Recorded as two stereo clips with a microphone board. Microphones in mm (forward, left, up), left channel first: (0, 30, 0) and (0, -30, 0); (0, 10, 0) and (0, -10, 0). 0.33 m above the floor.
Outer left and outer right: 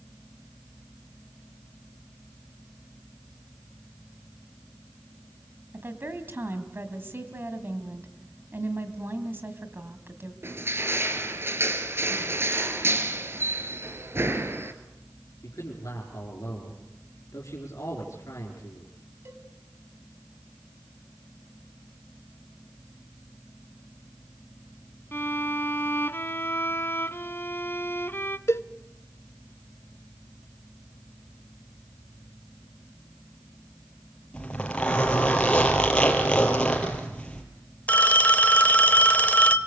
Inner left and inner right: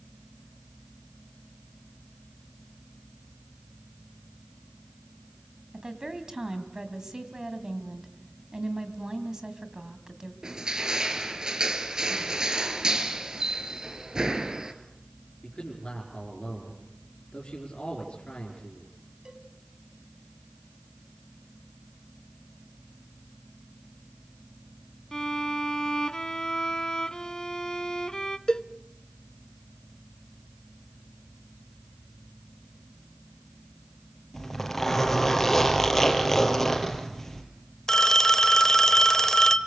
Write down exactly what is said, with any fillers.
At that very time, Fred was safely out of England, and in my blindness I forgot that there... We couldn't laugh all alone, though she was always trying to.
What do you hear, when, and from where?
5.7 s a woman speaking: 35° right (ahead or behind), 3 m
10.4 s crushing: 40° right (ahead or behind), 2.5 m
15.4 s a man speaking: 60° left (ahead or behind), 5 m
19.2 s a cowbell: 45° right (ahead or behind), 2 m
25.1 s a violin: 40° left (ahead or behind), 0.8 m
28.5 s a cowbell: 50° left (ahead or behind), 0.6 m
34.3 s a zipper: 15° left (ahead or behind), 4 m
37.9 s a phone ringing: 25° left (ahead or behind), 1.0 m